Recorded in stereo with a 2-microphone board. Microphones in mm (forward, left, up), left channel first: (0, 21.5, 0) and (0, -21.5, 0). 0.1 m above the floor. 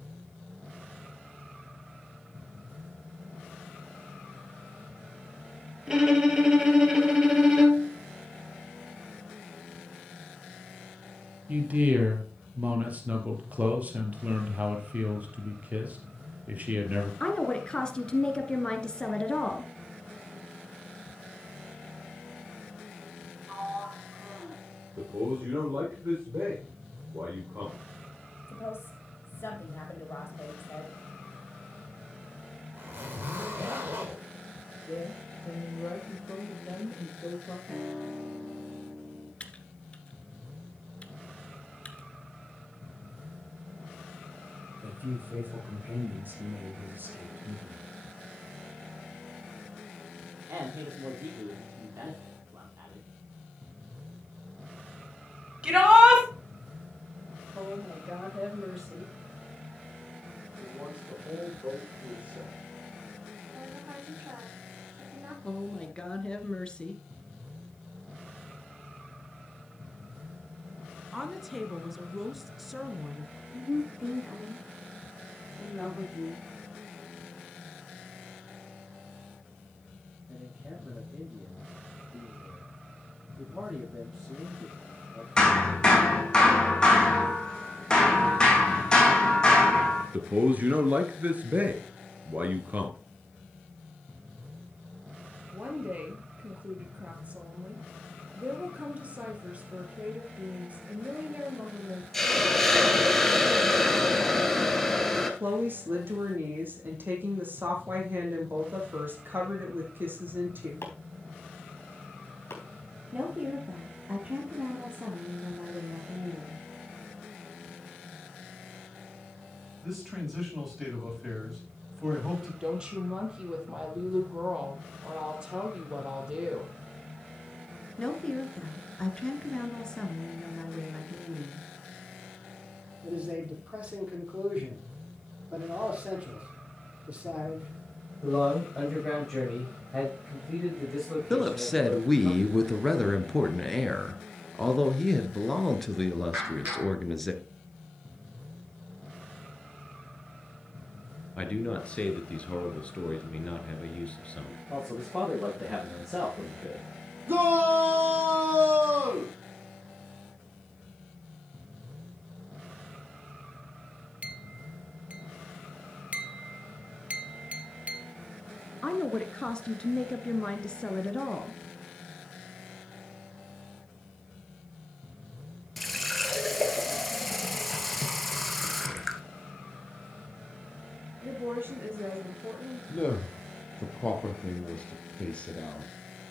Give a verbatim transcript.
You dear, Mona snuggled close and learned how it feels to be kissed. If she had never... I know what it cost you to make up your mind to sell it at all. Suppose you don't like this bay. Why you come? Suppose something happened to Ross Bay, he said. Yeah, can you write in front of them and say something? A few faithful companions he made his escape even. And made us more deeply in benefit while at it. Get off! Oh my God, have mercy. He wants the whole boat to himself. Oh my God, have mercy. On the table was a roast sirloin. You think I'm in love with you? An encampment of Indians. The party of them soon did. Suppose you don't like this bay. Why you come? One day, concluded Kraft solemnly, there will come to Cyphers for a trade of beans a millionaire lumberman. Chloe slid to her knees and, taking the soft white hand in both of hers, covered it with kisses and tears. No fear of that. I tramped around outside and then I would nothing anyway. This transitional state of affairs, for I hope to... Don't you monkey with my Lulu girl, or I'll tell you what I'll do. No fear of that. I've tramped around all summer and know my way like an Indian. It is a depressing conclusion, but in all essentials, the savage... The long underground journey had completed the dislocation... Philip said we with a rather important air, although he had belonged to the illustrious organization. I do not say that these horrible stories may not have a use of some. Also, his father liked to have them himself when he could. Goal! I know what it cost you to make up your mind to sell it at all. Abortion is as important? No. The proper thing was to face it out.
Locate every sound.
5.9 s a violin: 15° right (ahead or behind), 2.5 m
11.5 s a man speaking: 40° right (ahead or behind), 3 m
17.2 s a woman speaking: 20° left (ahead or behind), 1.7 m
23.5 s a sliding door: 10° right (ahead or behind), 1.8 m
25.0 s a man speaking: 60° right (ahead or behind), 5.5 m
28.5 s a woman speaking: 70° left (ahead or behind), 3.5 m
32.7 s a zipper: 55° right (ahead or behind), 4 m
34.9 s a woman speaking: 30° left (ahead or behind), 3 m
37.7 s a guitar: 15° right (ahead or behind), 5.5 m
39.4 s typing on a keyboard: 30° left (ahead or behind), 1.3 m
44.8 s a man speaking: 45° right (ahead or behind), 5 m
50.5 s a man speaking: 70° right (ahead or behind), 4.5 m
55.6 s a shout: 25° right (ahead or behind), 5 m
57.5 s a woman speaking: 5° right (ahead or behind), 8 m
60.6 s a man speaking: 30° right (ahead or behind), 7.5 m
63.5 s a woman speaking: 45° right (ahead or behind), 8.5 m
65.4 s a woman speaking: 20° left (ahead or behind), 1.3 m
71.1 s a woman speaking: centre (ahead or behind), 1.3 m
73.5 s a woman speaking: 5° right (ahead or behind), 5.5 m
80.3 s a man speaking: 5° right (ahead or behind), 7 m
85.4 s hammering: 20° left (ahead or behind), 4 m
90.1 s a man speaking: 40° right (ahead or behind), 1.7 m
95.5 s a woman speaking: 35° right (ahead or behind), 2.5 m
102.1 s a hiss: 10° left (ahead or behind), 1.7 m
105.4 s a woman speaking: 50° right (ahead or behind), 4 m
110.8 s chopping: 85° left, 4 m
113.1 s a woman speaking: 30° right (ahead or behind), 2.5 m
119.8 s a man speaking: 5° right (ahead or behind), 8 m
122.6 s a woman speaking: 25° right (ahead or behind), 3.5 m
128.0 s a woman speaking: 20° left (ahead or behind), 1.6 m
133.0 s a man speaking: 35° right (ahead or behind), 4.5 m
138.2 s a man speaking: 10° left (ahead or behind), 6 m
141.3 s a woman speaking: 5° left (ahead or behind), 1.4 m
146.3 s a clap: 40° right (ahead or behind), 5 m
151.4 s a man speaking: 30° left (ahead or behind), 1.6 m
154.7 s a man speaking: 5° right (ahead or behind), 6.5 m
157.3 s a shout: 55° right (ahead or behind), 5.5 m
164.2 s a clink: 30° right (ahead or behind), 1.2 m
168.8 s a woman speaking: 25° left (ahead or behind), 1.1 m
175.8 s a running tap: 5° left (ahead or behind), 1.4 m
181.2 s a woman speaking: 60° right (ahead or behind), 2 m
182.9 s a man speaking: 30° left (ahead or behind), 2.5 m